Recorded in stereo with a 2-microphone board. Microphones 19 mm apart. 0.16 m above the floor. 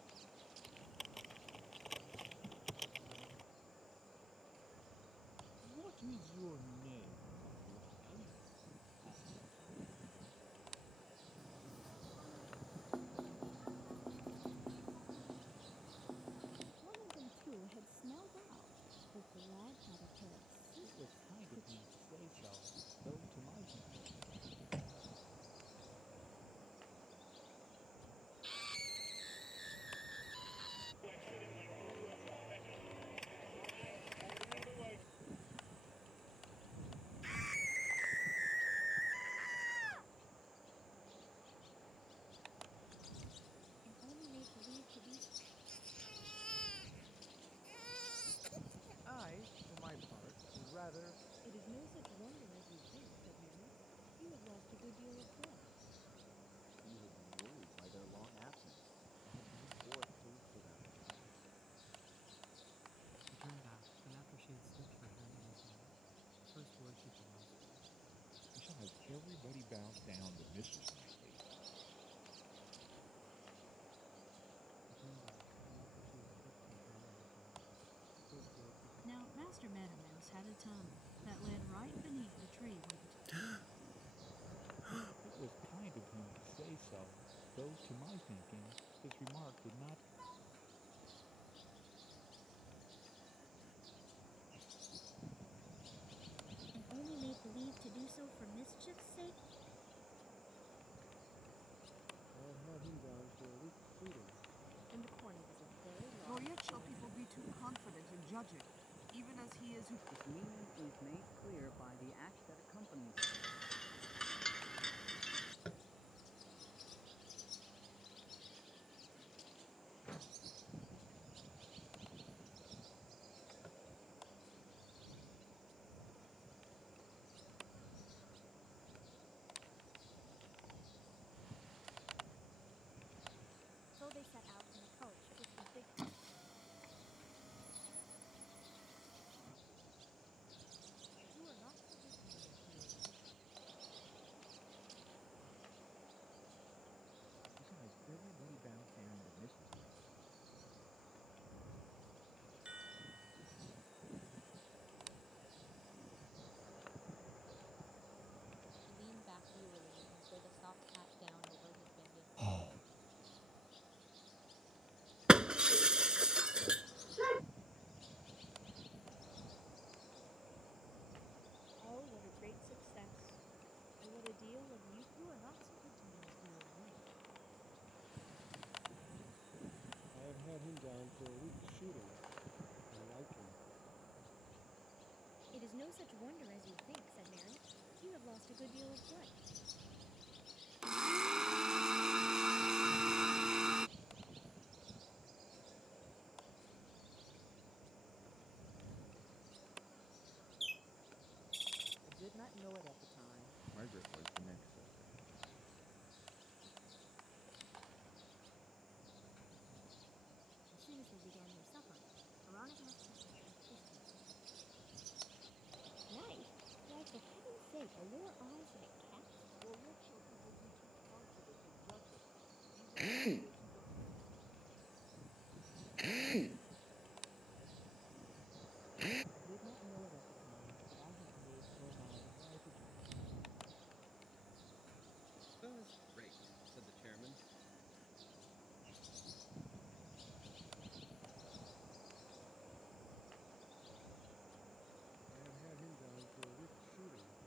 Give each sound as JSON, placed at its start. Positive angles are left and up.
{"t": 0.6, "sound": "typing on a keyboard", "side_deg": 10}
{"t": 5.6, "sound": "a man speaking", "side_deg": -40}
{"t": 11.4, "sound": "knocking", "side_deg": 0}
{"t": 16.8, "sound": "a woman speaking", "side_deg": -70}
{"t": 20.8, "sound": "a man speaking", "side_deg": -75}
{"t": 23.9, "sound": "a sliding door", "side_deg": -20}
{"t": 28.4, "sound": "a scream", "side_deg": 30}
{"t": 31.0, "sound": "a clap", "side_deg": 25}
{"t": 37.2, "sound": "a scream", "side_deg": 0}
{"t": 43.9, "sound": "a woman speaking", "side_deg": 70}
{"t": 45.4, "sound": "a baby crying", "side_deg": 60}
{"t": 49.0, "sound": "a man speaking", "side_deg": 55}
{"t": 51.4, "sound": "a woman speaking", "side_deg": 55}
{"t": 56.8, "sound": "a man speaking", "side_deg": 70}
{"t": 63.3, "sound": "a man speaking", "side_deg": -20}
{"t": 68.5, "sound": "a man speaking", "side_deg": -65}
{"t": 74.9, "sound": "a man speaking", "side_deg": 55}
{"t": 79.0, "sound": "a woman speaking", "side_deg": -10}
{"t": 83.2, "sound": "a gasp", "side_deg": -5}
{"t": 85.2, "sound": "a man speaking", "side_deg": 70}
{"t": 90.2, "sound": "a flute", "side_deg": -35}
{"t": 96.7, "sound": "a woman speaking", "side_deg": 50}
{"t": 102.3, "sound": "a man speaking", "side_deg": 75}
{"t": 104.9, "sound": "a woman speaking", "side_deg": -25}
{"t": 106.3, "sound": "a woman speaking", "side_deg": -10}
{"t": 110.1, "sound": "a man speaking", "side_deg": 70}
{"t": 113.2, "sound": "a chime", "side_deg": 25}
{"t": 115.7, "sound": "tapping", "side_deg": 50}
{"t": 120.0, "sound": "a door slam", "side_deg": 65}
{"t": 123.6, "sound": "tapping", "side_deg": 20}
{"t": 134.0, "sound": "a woman speaking", "side_deg": 5}
{"t": 136.0, "sound": "a squeak", "side_deg": -15}
{"t": 141.3, "sound": "a woman speaking", "side_deg": 60}
{"t": 147.6, "sound": "a man speaking", "side_deg": 30}
{"t": 152.7, "sound": "a chime", "side_deg": -60}
{"t": 158.9, "sound": "a woman speaking", "side_deg": 10}
{"t": 162.4, "sound": "breathing", "side_deg": 30}
{"t": 165.3, "sound": "breaking glass", "side_deg": -55}
{"t": 171.8, "sound": "a woman speaking", "side_deg": 60}
{"t": 175.2, "sound": "a woman speaking", "side_deg": -10}
{"t": 180.1, "sound": "a man speaking", "side_deg": -40}
{"t": 185.5, "sound": "a woman speaking", "side_deg": -5}
{"t": 190.8, "sound": "a blender", "side_deg": -40}
{"t": 200.6, "sound": "a bird", "side_deg": 0}
{"t": 202.1, "sound": "a woman speaking", "side_deg": 10}
{"t": 203.7, "sound": "a man speaking", "side_deg": 85}
{"t": 210.7, "sound": "a woman speaking", "side_deg": 0}
{"t": 216.1, "sound": "a woman speaking", "side_deg": -70}
{"t": 219.6, "sound": "a woman speaking", "side_deg": 75}
{"t": 223.0, "sound": "a drill", "side_deg": -5}
{"t": 229.3, "sound": "a woman speaking", "side_deg": -70}
{"t": 235.6, "sound": "a man speaking", "side_deg": 35}
{"t": 245.3, "sound": "a man speaking", "side_deg": 35}